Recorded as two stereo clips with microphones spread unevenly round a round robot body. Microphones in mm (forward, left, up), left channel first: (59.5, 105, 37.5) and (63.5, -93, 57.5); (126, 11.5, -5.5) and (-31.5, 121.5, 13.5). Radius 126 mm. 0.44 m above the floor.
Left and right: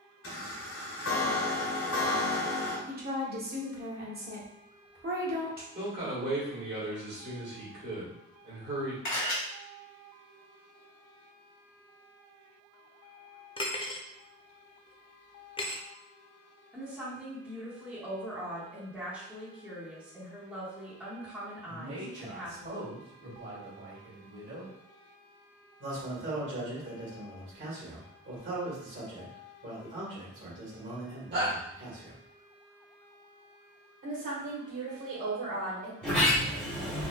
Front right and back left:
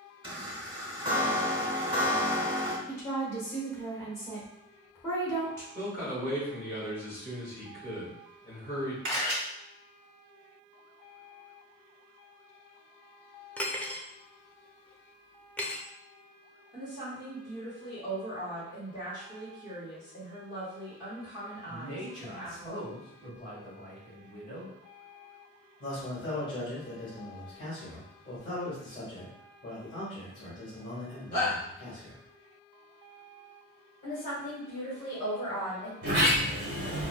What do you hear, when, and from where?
0.2 s a chime: 80° left, 1.5 m
2.9 s a woman speaking: 105° right, 1.1 m
5.8 s a man speaking: 115° right, 1.7 m
9.1 s a camera shutter: 130° left, 1.8 m
13.6 s cutlery clinking: 40° left, 0.5 m
16.7 s a woman speaking: straight behind, 1.3 m
21.7 s a man speaking: 100° right, 2.0 m
25.8 s a man speaking: 100° right, 1.6 m
31.3 s a shout: 75° right, 1.7 m
34.0 s a woman speaking: 95° right, 1.3 m
36.0 s a sliding door: 170° left, 1.3 m